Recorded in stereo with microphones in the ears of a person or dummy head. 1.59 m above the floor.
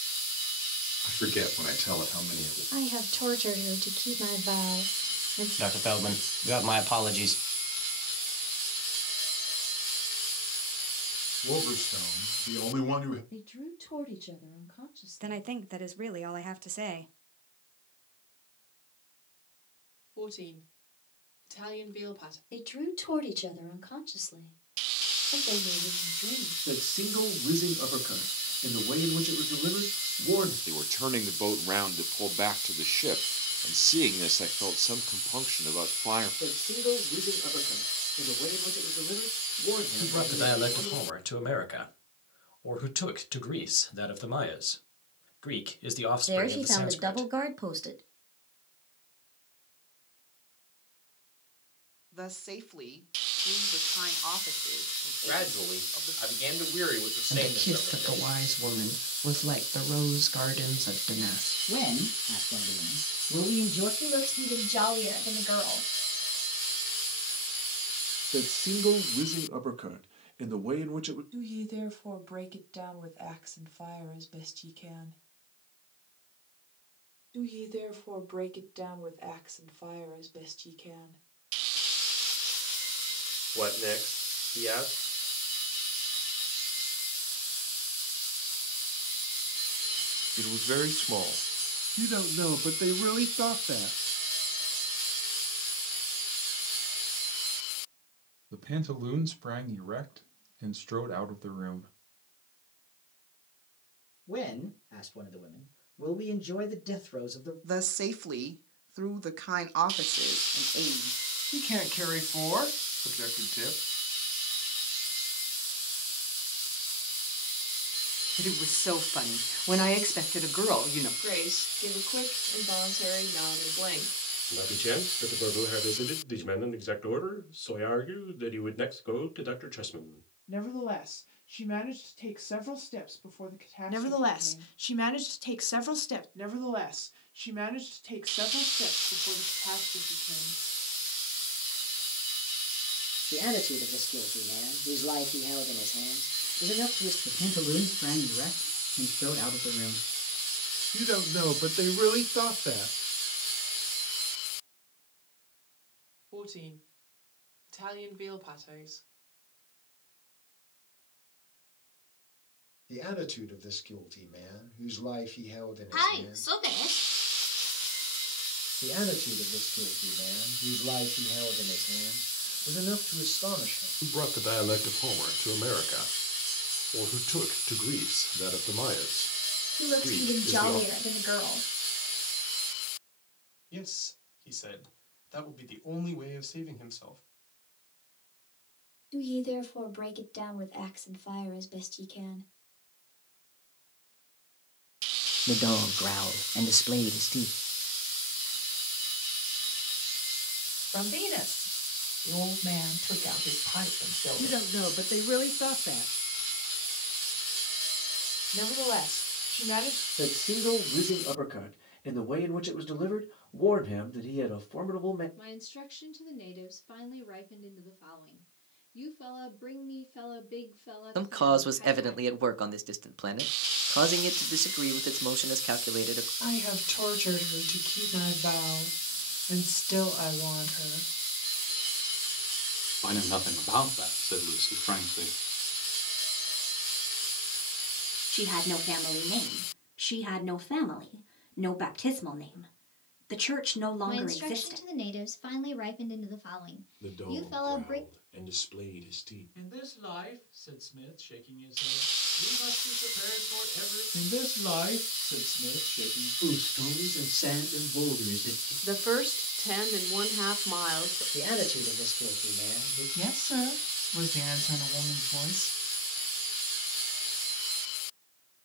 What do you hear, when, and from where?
1.0 s a man speaking: 60° left (ahead or behind), 1.7 m; by 2.6 s 40° left (ahead or behind), 3 m
2.7 s a woman speaking: 40° right (ahead or behind), 0.7 m
5.6 s a man speaking: centre (ahead or behind), 0.9 m
11.4 s a man speaking: 75° left (ahead or behind), 1.6 m
13.3 s a woman speaking: 35° left (ahead or behind), 0.8 m
15.2 s a woman speaking: 40° right (ahead or behind), 0.6 m
20.2 s a woman speaking: 60° left (ahead or behind), 1.8 m
22.5 s a woman speaking: 50° left (ahead or behind), 2.5 m
26.7 s a man speaking: 40° right (ahead or behind), 1.1 m
30.7 s a man speaking: 20° right (ahead or behind), 0.5 m
36.4 s a man speaking: 50° left (ahead or behind), 2.5 m
40.0 s a man speaking: 85° left, 1.2 m
46.3 s a woman speaking: 15° right (ahead or behind), 0.7 m
52.1 s a woman speaking: centre (ahead or behind), 0.9 m
55.3 s a man speaking: 65° left (ahead or behind), 2.5 m
57.3 s a woman speaking: 55° right (ahead or behind), 0.9 m
61.7 s a man speaking: 25° left (ahead or behind), 1.9 m
64.0 s a woman speaking: 45° left (ahead or behind), 2.5 m
68.3 s a man speaking: 30° right (ahead or behind), 0.7 m
71.3 s a woman speaking: 15° right (ahead or behind), 1.6 m
77.3 s a woman speaking: 20° right (ahead or behind), 1.3 m
83.5 s a man speaking: 20° right (ahead or behind), 1.2 m
90.4 s a man speaking: 45° right (ahead or behind), 0.5 m
92.0 s a man speaking: 75° right (ahead or behind), 0.6 m
98.5 s a man speaking: 65° right (ahead or behind), 0.8 m
104.3 s a man speaking: 65° left (ahead or behind), 2.5 m
107.6 s a woman speaking: 65° right (ahead or behind), 0.7 m
111.5 s a man speaking: centre (ahead or behind), 1.3 m
118.4 s a woman speaking: 10° left (ahead or behind), 0.8 m
121.2 s a woman speaking: 60° left (ahead or behind), 1.7 m
124.5 s a man speaking: 70° left (ahead or behind), 2 m
130.5 s a woman speaking: 45° left (ahead or behind), 0.9 m
133.9 s a woman speaking: 85° left, 0.8 m
136.3 s a woman speaking: 25° right (ahead or behind), 1.2 m
143.3 s a man speaking: 35° left (ahead or behind), 3 m
147.2 s a man speaking: 25° left (ahead or behind), 1.9 m
150.9 s a man speaking: 45° right (ahead or behind), 0.7 m
156.3 s a woman speaking: 25° right (ahead or behind), 1.3 m
162.9 s a man speaking: 40° left (ahead or behind), 1.9 m
165.9 s a woman speaking: 65° left (ahead or behind), 1.0 m
168.8 s a man speaking: 5° left (ahead or behind), 1.1 m
174.0 s a man speaking: 20° left (ahead or behind), 0.8 m
179.8 s a woman speaking: 75° left (ahead or behind), 1.9 m
183.7 s a man speaking: 55° left (ahead or behind), 3 m
189.1 s a woman speaking: 55° left (ahead or behind), 2.0 m
195.5 s a man speaking: 20° left (ahead or behind), 0.5 m
200.9 s a woman speaking: 55° left (ahead or behind), 3 m
204.4 s a man speaking: 50° left (ahead or behind), 0.5 m
208.5 s a woman speaking: 30° left (ahead or behind), 0.9 m
210.2 s a man speaking: 35° left (ahead or behind), 1.6 m
215.4 s a woman speaking: 70° left (ahead or behind), 3 m
221.2 s a man speaking: 70° right (ahead or behind), 0.6 m
226.4 s a woman speaking: 45° left (ahead or behind), 2 m
233.0 s a man speaking: 30° left (ahead or behind), 1.1 m
238.3 s a woman speaking: 65° left (ahead or behind), 3 m
244.1 s a woman speaking: 60° left (ahead or behind), 0.9 m
247.0 s a man speaking: 40° left (ahead or behind), 3 m
249.6 s a man speaking: 60° left (ahead or behind), 3 m
254.1 s a man speaking: 75° left (ahead or behind), 1.9 m
256.4 s a man speaking: 60° left (ahead or behind), 2 m
258.8 s a woman speaking: 5° right (ahead or behind), 1.0 m
261.3 s a man speaking: 35° left (ahead or behind), 1.5 m
263.1 s a woman speaking: 10° left (ahead or behind), 1.1 m